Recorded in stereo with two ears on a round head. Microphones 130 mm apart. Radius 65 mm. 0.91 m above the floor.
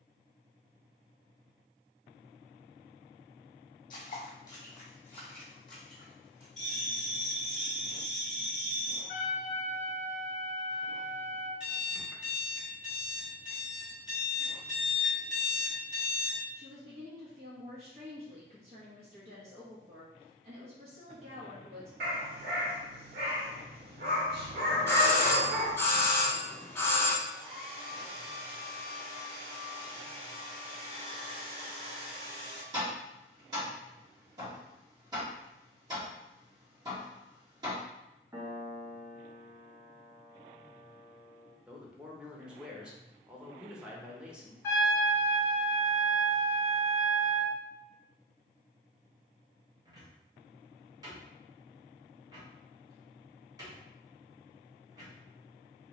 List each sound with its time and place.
3.9 s footsteps: 35° left (ahead or behind), 1.8 m; by 6.5 s 10° right (ahead or behind), 1.7 m
6.6 s a bell: centre (ahead or behind), 1.6 m
9.1 s a trumpet: 55° left (ahead or behind), 0.7 m
11.6 s an alarm clock: 5° right (ahead or behind), 1.3 m
16.6 s a woman speaking: 45° right (ahead or behind), 0.9 m
22.0 s a dog barking: 75° right (ahead or behind), 0.9 m
24.9 s a doorbell: 15° left (ahead or behind), 0.7 m
27.2 s a hair dryer: 40° right (ahead or behind), 0.9 m
32.7 s tapping: 25° right (ahead or behind), 1.8 m
38.3 s a piano: 15° right (ahead or behind), 0.7 m
41.7 s a man speaking: 5° right (ahead or behind), 0.7 m
44.6 s a trumpet: 20° left (ahead or behind), 1.6 m
49.9 s a cupboard door: 25° right (ahead or behind), 1.2 m